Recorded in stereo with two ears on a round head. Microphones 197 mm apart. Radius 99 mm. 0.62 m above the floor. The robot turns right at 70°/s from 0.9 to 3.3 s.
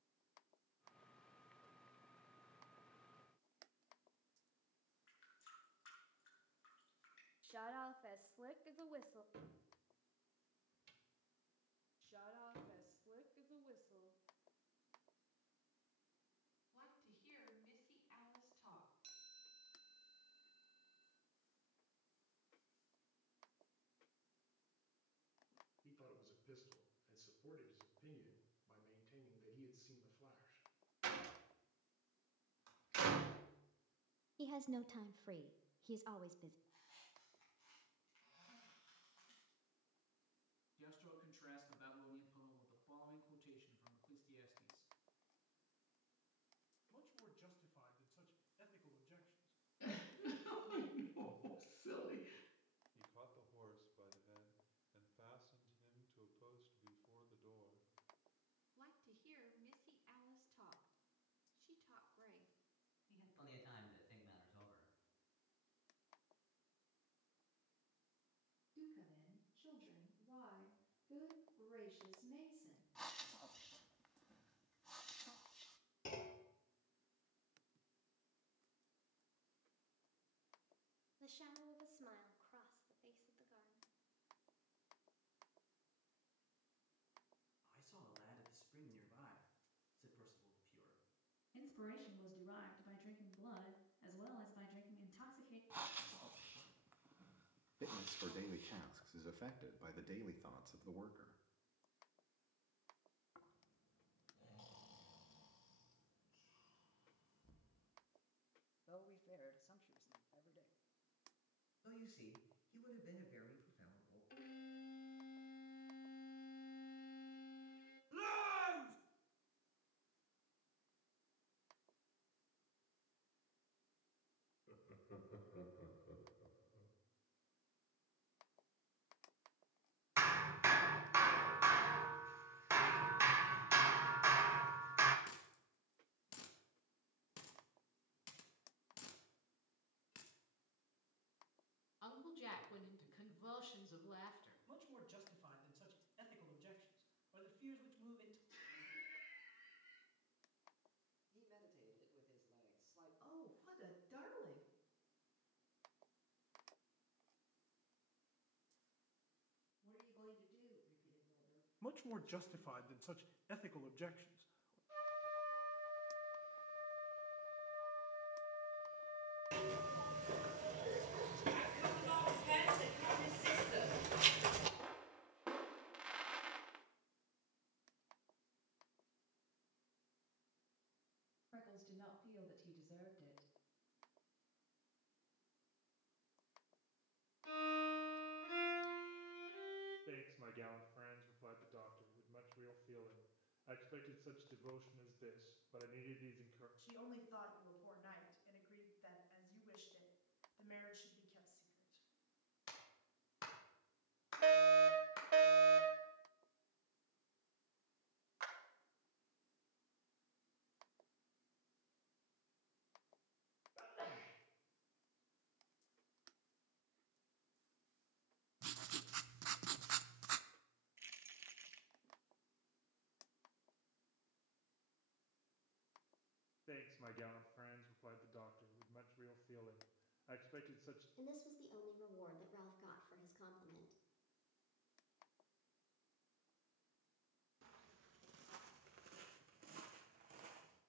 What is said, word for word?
Shut off as slick as a whistle. Shut off as slick as a whistle. Like to hear Missy Alice talk. He thought it was a pistol and supported his opinion by maintaining that he had seen the flash. He has no time free. He is always busy. Jastrow contrasts the Babylonian poem with the following quotation from Ecclesiastes. Much more justified than such ethical objections. I know, silly. He caught the horse by the head and fastened him to a post before the door. Like to hear Missy Alice talk. She talked great. He had plenty of time to think matters over. Do come in, children. Why, good gracious Mason. The shadow of a smile crossed the face of the gardener. I saw a lad at the spring nearby, said Percival the Pure. Inspiration was derived by drinking blood as well as by drinking intoxicating... Fitness for daily tasks is affected by the daily thoughts of the worker. Though we fared sumptuously every day. So you see, he would have been a very profound role. Love! Uncle Jack went into convulsions of laughter. Much more justified than such ethical objections, or the fears which move into... He meditated with his legs slightly... Oh, what a darling! What are you going to do? Repeated Mildred. Much more justified than such ethical objections. Freckles did not feel that he deserved it. Thanks, my gallant friends, replied the doctor, with much real feeling. I expected such devotion as this, but I needed these encouragements. She only thought you a poor knight, and agreed that, as you wished it, the marriage should be kept secret. Thanks, my gallant friends, replied the doctor, with much real feeling. I expected such... And this was the only reward that Ralph got for his compliment.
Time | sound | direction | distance
5.1 | a running tap | 60° left (ahead or behind) | 3.5 m
7.4 | a woman speaking | 5° right (ahead or behind) | 1.0 m
9.3 | a cupboard door | 50° right (ahead or behind) | 1.6 m
12.0 | a woman speaking | 35° right (ahead or behind) | 1.1 m
16.7 | a woman speaking | 80° left | 6 m
19.0 | a chime | 25° right (ahead or behind) | 2 m
25.8 | a man speaking | 20° left (ahead or behind) | 6 m
31.0 | a door slam | 70° right (ahead or behind) | 1.7 m
34.4 | a woman speaking | 20° right (ahead or behind) | 0.7 m
36.7 | a squeak | 25° left (ahead or behind) | 6 m
40.8 | a man speaking | 75° left (ahead or behind) | 5 m
46.9 | a man speaking | 30° left (ahead or behind) | 3 m
49.8 | a giggle | 85° left | 3.5 m
53.0 | a man speaking | 30° right (ahead or behind) | 2 m
58.8 | a woman speaking | 60° right (ahead or behind) | 2 m
63.1 | a man speaking | 80° left | 5 m
68.8 | a woman speaking | 5° right (ahead or behind) | 7 m
73.0 | breathing | centre (ahead or behind) | 0.7 m
76.0 | a clunk | 35° left (ahead or behind) | 1.3 m
81.2 | a woman speaking | 35° right (ahead or behind) | 1.8 m
87.6 | a man speaking | 15° left (ahead or behind) | 7 m
91.5 | a woman speaking | 65° left (ahead or behind) | 5 m
95.7 | breathing | 10° right (ahead or behind) | 1.0 m
97.8 | a man speaking | 20° right (ahead or behind) | 1.2 m
103.3 | snoring | 60° left (ahead or behind) | 1.2 m
108.9 | a man speaking | 30° left (ahead or behind) | 1.2 m
111.8 | a man speaking | 60° left (ahead or behind) | 3 m
114.3 | a violin | 40° left (ahead or behind) | 0.9 m
118.1 | a shout | 70° right (ahead or behind) | 1.9 m
124.7 | laughter | 45° left (ahead or behind) | 2 m
130.2 | hammering | 10° right (ahead or behind) | 1.3 m
135.3 | a dropped coin | 70° left (ahead or behind) | 1.4 m
142.0 | a woman speaking | 60° left (ahead or behind) | 2.5 m
144.7 | a man speaking | 20° right (ahead or behind) | 5.5 m
148.5 | laughter | 60° left (ahead or behind) | 7.5 m
151.3 | a man speaking | 15° right (ahead or behind) | 6 m
153.2 | a woman speaking | 5° left (ahead or behind) | 7.5 m
159.8 | a woman speaking | 50° left (ahead or behind) | 7 m
161.8 | a man speaking | 10° left (ahead or behind) | 0.9 m
164.9 | a trumpet | 15° right (ahead or behind) | 5 m
169.5 | a zipper | 35° right (ahead or behind) | 0.9 m
174.8 | a pop | 5° right (ahead or behind) | 0.8 m
181.5 | a woman speaking | 15° left (ahead or behind) | 3.5 m
187.4 | a violin | 70° left (ahead or behind) | 6.5 m
190.1 | a man speaking | 25° right (ahead or behind) | 1.4 m
196.8 | a woman speaking | 75° left (ahead or behind) | 4 m
202.7 | a clap | 60° left (ahead or behind) | 2.5 m
204.4 | a fire alarm | 45° right (ahead or behind) | 3 m
208.4 | a clap | 45° right (ahead or behind) | 2 m
213.8 | a sneeze | 10° left (ahead or behind) | 3 m
218.6 | writing | 70° right (ahead or behind) | 0.5 m
221.0 | keys jangling | 10° right (ahead or behind) | 0.5 m
226.7 | a man speaking | 15° left (ahead or behind) | 1.1 m
231.2 | a woman speaking | 35° left (ahead or behind) | 1.7 m
237.6 | footsteps | 60° right (ahead or behind) | 1.3 m